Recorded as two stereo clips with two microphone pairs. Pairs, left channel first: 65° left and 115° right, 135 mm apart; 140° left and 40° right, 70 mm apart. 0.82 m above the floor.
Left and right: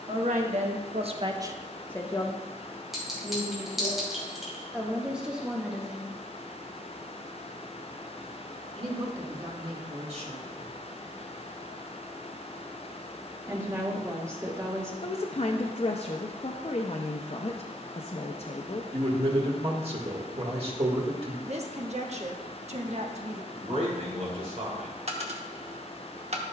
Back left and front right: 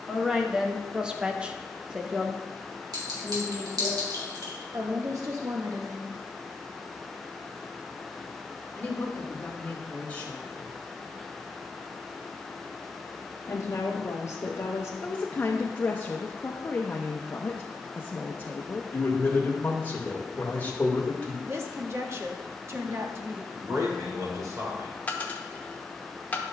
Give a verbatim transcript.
Alright then, first batch, said John. Uh, what is this one other thing? Unable to conduct me very shortly. And now it was that Dolly there was a kind of dresser with crockery hanging from it, a small table. You admitted it months ago when I spoke of it to you. This conjecture turned out to be the breaking was a stop.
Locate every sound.
0.1 s a woman speaking: 120° right, 1.6 m; by 3.9 s 50° left, 2 m
2.9 s a clink: 25° right, 2.5 m
4.7 s a woman speaking: 35° right, 0.7 m
8.8 s a woman speaking: 155° right, 2.5 m
13.5 s a woman speaking: straight behind, 1.8 m
15.0 s a woman speaking: 85° left, 0.6 m
18.9 s a man speaking: 155° right, 1.9 m
21.4 s a woman speaking: 85° right, 1.2 m
23.5 s a man speaking: 80° right, 4 m
25.1 s a dropped coin: 155° right, 1.1 m